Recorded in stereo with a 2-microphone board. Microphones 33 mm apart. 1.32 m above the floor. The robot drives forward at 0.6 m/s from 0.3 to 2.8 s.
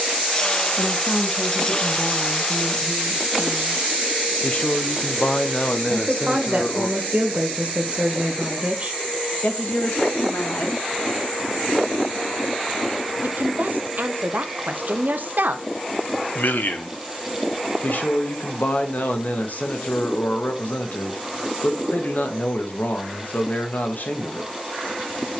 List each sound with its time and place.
0.8 s a woman speaking: 55° left (ahead or behind), 0.6 m; by 4.3 s 20° left (ahead or behind), 1.6 m
4.4 s a man speaking: 35° left (ahead or behind), 0.7 m
5.9 s a woman speaking: 45° right (ahead or behind), 1.4 m
9.4 s a woman speaking: 65° left (ahead or behind), 1.5 m
13.2 s a woman speaking: 65° right (ahead or behind), 0.9 m
16.4 s a man speaking: 70° left (ahead or behind), 0.9 m
17.8 s a man speaking: 60° left (ahead or behind), 1.3 m